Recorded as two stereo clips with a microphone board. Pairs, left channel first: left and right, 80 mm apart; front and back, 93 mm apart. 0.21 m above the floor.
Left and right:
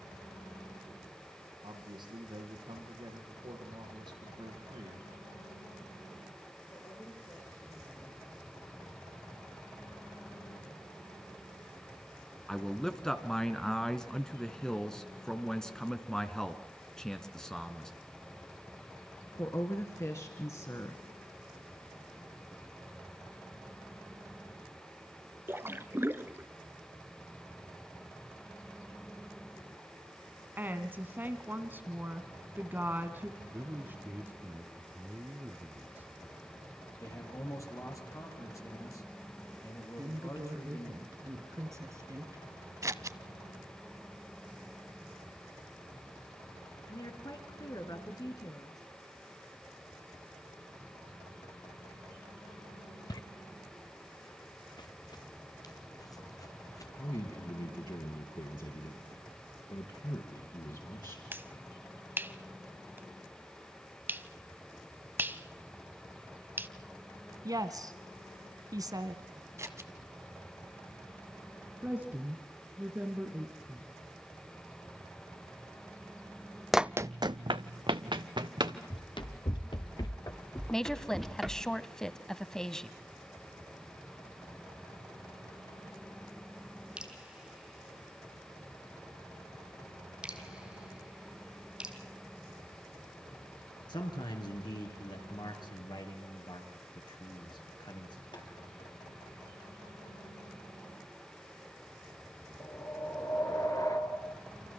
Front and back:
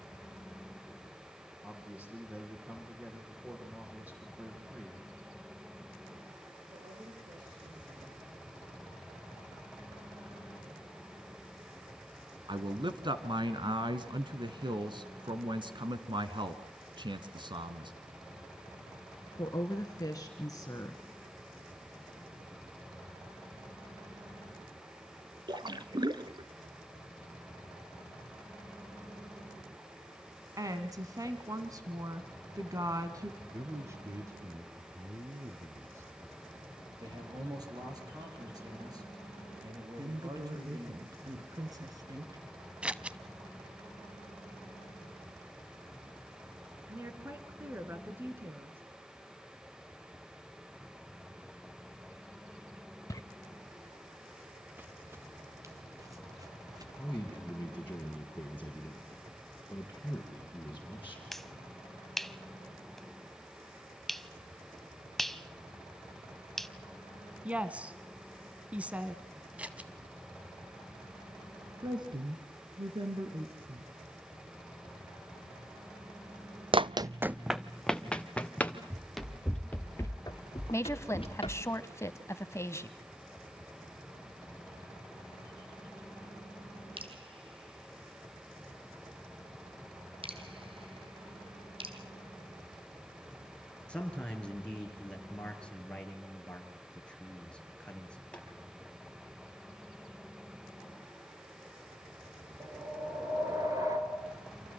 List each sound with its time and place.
1.6 s a man speaking: 105° right, 8 m
6.7 s a woman speaking: 145° left, 10 m
12.5 s a man speaking: 170° left, 2 m
19.4 s a woman speaking: 40° left, 2 m
25.5 s a splash: 150° right, 1.1 m
30.6 s a woman speaking: 145° right, 2 m
33.4 s a man speaking: 140° right, 1.9 m
37.0 s a man speaking: 135° left, 6.5 m
40.0 s a woman speaking: 135° right, 4 m
42.8 s scissors: 110° right, 0.6 m
46.9 s a woman speaking: 120° left, 3 m
53.1 s footsteps: 55° left, 1.4 m; by 56.9 s 135° left, 3.5 m
57.0 s a man speaking: 65° left, 3.5 m
61.3 s a finger snap: 85° right, 0.9 m
67.5 s a woman speaking: 105° right, 1.6 m
69.6 s scissors: 110° right, 1.6 m
71.8 s a woman speaking: 155° right, 3 m
76.7 s running footsteps: straight behind, 0.5 m; by 78.8 s 75° right, 2.5 m
78.9 s running footsteps: 95° left, 2.5 m; by 81.6 s 10° right, 2.5 m
80.7 s a woman speaking: 15° left, 1.2 m
87.0 s dripping: 165° right, 2.5 m
93.9 s a man speaking: 80° left, 4 m
98.3 s boiling: 75° left, 5.5 m
102.6 s a whoosh: 130° left, 3 m